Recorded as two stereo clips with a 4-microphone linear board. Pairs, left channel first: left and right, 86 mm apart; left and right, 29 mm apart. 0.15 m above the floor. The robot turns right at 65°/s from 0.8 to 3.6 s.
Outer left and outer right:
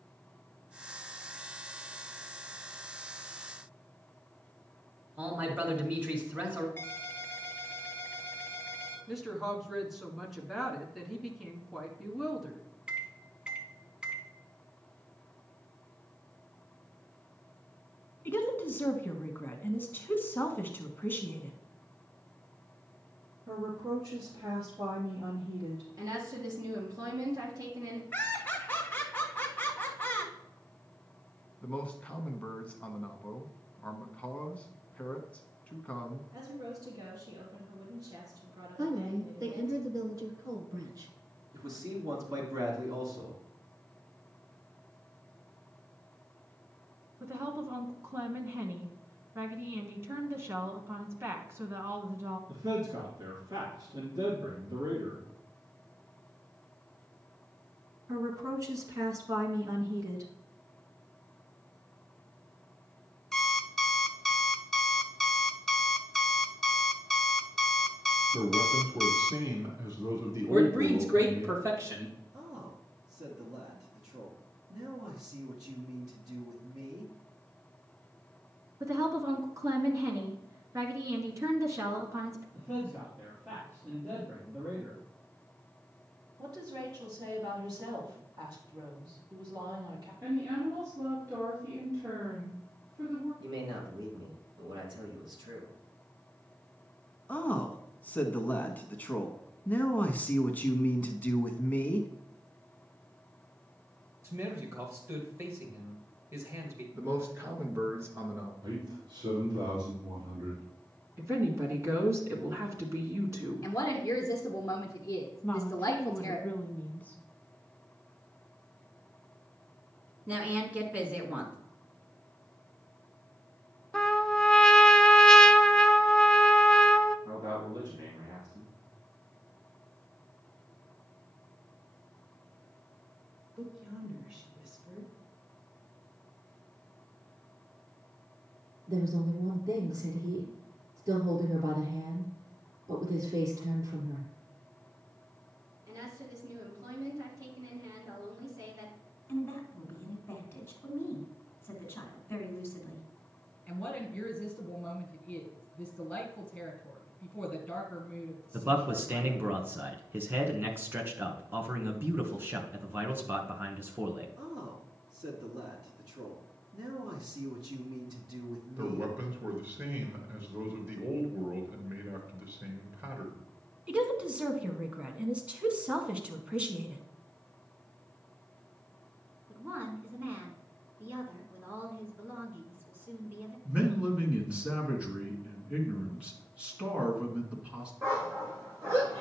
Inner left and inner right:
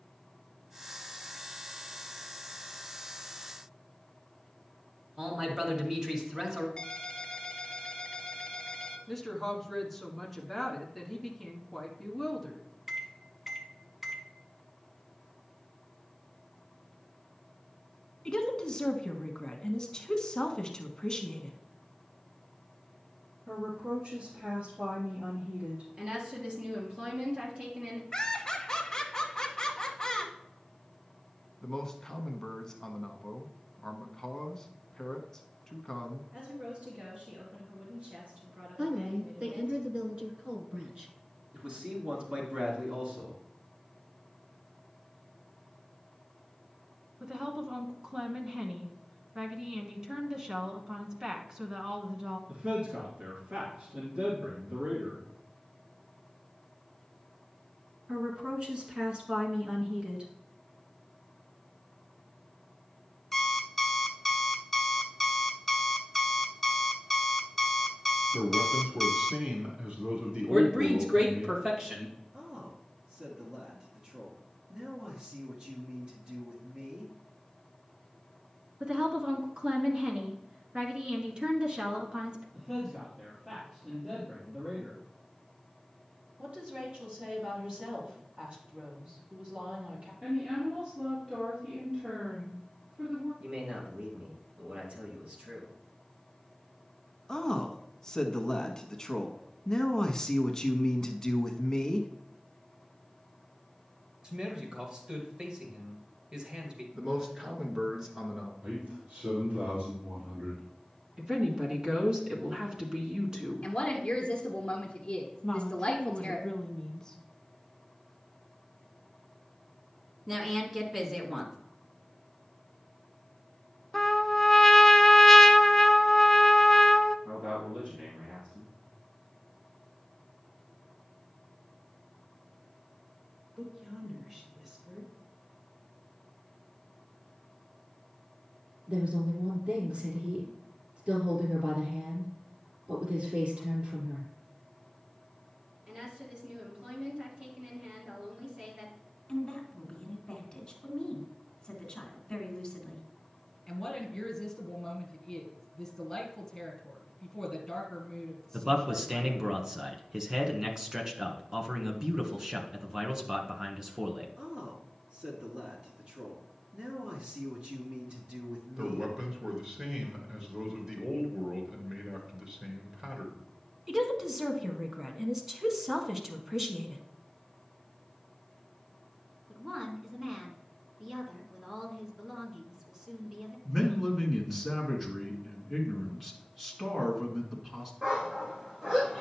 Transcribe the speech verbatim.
All my brother Dimitri's threats are... Mister Hobbs read so much about it that he became quite bewildered. He doesn't deserve your regret and is too selfish to appreciate it. Her reproaches passed by me unheeded. And as to this new employment I've taken in... The most common birds on the Napo are macaws, parrots, toucan. As we rose to go, she opened her wooden chest and brought up... Finally, they entered the village of Cold Branch. It was seen once by Bradley also. With the help of Uncle Clem and Henny, Raggedy Andy turned the shell upon its back so that all of the dolls... The feds got there fast and did bring the raider. Her reproaches passed by me unheeded. Their weapons were the same as those of the old Word breeds great perfection. Oh, said the lad to the troll. Now I see what you mean to do with me. With the help of Uncle Clem and Henny, Raggedy Andy turned the shell upon its... The feds got there fast and did bring the raider. What does Rachel say about herself? Asked Rose, who was lying on a couch. And the animals loved Dorothy in turn. For the work... You may not believe me, but what I tell you is true. Oh, said the lad to the troll. Now I see what you mean to do with me. Smerdyakov stood facing him, his hands beat. The most common birds on the Napo. Eight, seven thousand one hundred. If anybody goes, it will have to be you two. And what an irresistible moment it is. Mom, this delightful terror. What it really means. Now, Anne, get busy at once. How about religion, Amory Aston? Look yonder, she whispered. There's only one thing, said he, still holding her by the hand, but with his face turned from her. And as to this new employment I've taken in hand, I'll only say that... And that will be an advantage for me, said the child, very lucidly. And what an irresistible moment it is, this delightful territory, before the darker mood of the... The buff was standing broadside, his head and neck stretched up, offering a beautiful shot at the vital spot behind his foreleg. Oh, said the lad to the troll. Now I see what you mean to do with me. Their weapons were the same as those of the old world and made after the same pattern. He doesn't deserve your regret and is too selfish to appreciate it. But one is a man. The other, with all his belongings, will soon be a... Men living in savagery and ignorance starve amid the possible...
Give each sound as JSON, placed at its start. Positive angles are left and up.
{"t": 5.2, "sound": "a man speaking", "side_deg": -25, "distance_m": 2.5}
{"t": 6.8, "sound": "a ringtone", "side_deg": 25, "distance_m": 1.5}
{"t": 9.1, "sound": "a woman speaking", "side_deg": 0, "distance_m": 1.4}
{"t": 12.9, "sound": "a microwave", "side_deg": -10, "distance_m": 1.1}
{"t": 18.2, "sound": "a woman speaking", "side_deg": 25, "distance_m": 1.1}
{"t": 23.5, "sound": "a woman speaking", "side_deg": -65, "distance_m": 3.5}
{"t": 26.0, "sound": "a woman speaking", "side_deg": -50, "distance_m": 3.0}
{"t": 28.1, "sound": "laughter", "side_deg": 20, "distance_m": 1.7}
{"t": 31.6, "sound": "a man speaking", "side_deg": 15, "distance_m": 1.0}
{"t": 36.3, "sound": "a woman speaking", "side_deg": -50, "distance_m": 2.5}
{"t": 38.8, "sound": "a woman speaking", "side_deg": -45, "distance_m": 1.7}
{"t": 41.5, "sound": "a man speaking", "side_deg": -50, "distance_m": 2.5}
{"t": 47.2, "sound": "a woman speaking", "side_deg": -30, "distance_m": 1.1}
{"t": 52.5, "sound": "a man speaking", "side_deg": -50, "distance_m": 2.5}
{"t": 58.1, "sound": "a woman speaking", "side_deg": -45, "distance_m": 1.9}
{"t": 63.3, "sound": "an alarm clock", "side_deg": 5, "distance_m": 0.6}
{"t": 68.3, "sound": "a man speaking", "side_deg": -45, "distance_m": 3.5}
{"t": 70.5, "sound": "a man speaking", "side_deg": -40, "distance_m": 3.0}
{"t": 72.3, "sound": "a man speaking", "side_deg": -50, "distance_m": 2.0}
{"t": 78.8, "sound": "a woman speaking", "side_deg": -40, "distance_m": 1.6}
{"t": 82.5, "sound": "a man speaking", "side_deg": -30, "distance_m": 3.5}
{"t": 86.4, "sound": "a woman speaking", "side_deg": -55, "distance_m": 4.0}
{"t": 90.2, "sound": "a woman speaking", "side_deg": -45, "distance_m": 4.0}
{"t": 93.4, "sound": "a man speaking", "side_deg": -65, "distance_m": 3.0}
{"t": 97.3, "sound": "a man speaking", "side_deg": 20, "distance_m": 1.0}
{"t": 104.2, "sound": "a man speaking", "side_deg": -40, "distance_m": 2.5}
{"t": 107.0, "sound": "a man speaking", "side_deg": -30, "distance_m": 2.0}
{"t": 108.6, "sound": "a man speaking", "side_deg": -65, "distance_m": 4.0}
{"t": 111.2, "sound": "a woman speaking", "side_deg": -35, "distance_m": 2.0}
{"t": 113.6, "sound": "a woman speaking", "side_deg": 30, "distance_m": 1.3}
{"t": 115.4, "sound": "a woman speaking", "side_deg": 20, "distance_m": 1.1}
{"t": 120.3, "sound": "a woman speaking", "side_deg": -15, "distance_m": 2.0}
{"t": 123.9, "sound": "a trumpet", "side_deg": 10, "distance_m": 0.5}
{"t": 127.2, "sound": "a man speaking", "side_deg": -55, "distance_m": 3.0}
{"t": 133.6, "sound": "a woman speaking", "side_deg": -20, "distance_m": 1.9}
{"t": 138.9, "sound": "a woman speaking", "side_deg": -45, "distance_m": 4.0}
{"t": 145.9, "sound": "a woman speaking", "side_deg": -45, "distance_m": 3.0}
{"t": 149.3, "sound": "a woman speaking", "side_deg": 30, "distance_m": 1.9}
{"t": 153.7, "sound": "a woman speaking", "side_deg": 10, "distance_m": 2.0}
{"t": 158.5, "sound": "a man speaking", "side_deg": -25, "distance_m": 1.2}
{"t": 164.4, "sound": "a man speaking", "side_deg": -60, "distance_m": 3.0}
{"t": 168.8, "sound": "a man speaking", "side_deg": -30, "distance_m": 2.0}
{"t": 173.9, "sound": "a woman speaking", "side_deg": -15, "distance_m": 1.1}
{"t": 179.5, "sound": "a woman speaking", "side_deg": -25, "distance_m": 2.0}
{"t": 183.7, "sound": "a man speaking", "side_deg": -15, "distance_m": 1.8}
{"t": 188.0, "sound": "a dog barking", "side_deg": -35, "distance_m": 3.0}